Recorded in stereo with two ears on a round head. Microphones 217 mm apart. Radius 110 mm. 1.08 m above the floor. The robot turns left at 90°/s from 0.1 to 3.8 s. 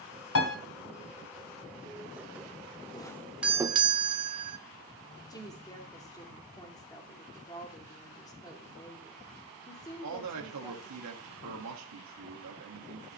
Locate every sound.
0.3 s a piano: 65° left (ahead or behind), 1.6 m; by 0.6 s 55° left (ahead or behind), 1.6 m
2.9 s a doorbell: 35° left, 0.5 m; by 4.6 s 40° right, 0.5 m
5.3 s a woman speaking: 15° left (ahead or behind), 2.5 m
10.0 s a man speaking: 75° right (ahead or behind), 1.7 m